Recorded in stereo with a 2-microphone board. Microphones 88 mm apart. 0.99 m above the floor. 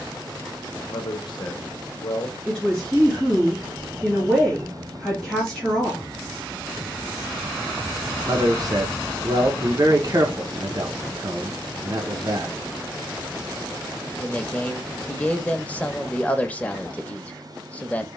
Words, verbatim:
Others said, well, it was he who, in a way, had cast her off. Others said, well, be very careful, in a doubtful tone, and that was that. When they came, he gave them some of the other salad to eat, so that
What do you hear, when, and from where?
0.9 s a man speaking: 60° left (ahead or behind), 1.1 m
2.5 s a woman speaking: 5° left (ahead or behind), 1.5 m
8.2 s a man speaking: 45° right (ahead or behind), 0.7 m
14.2 s a man speaking: 15° left (ahead or behind), 0.5 m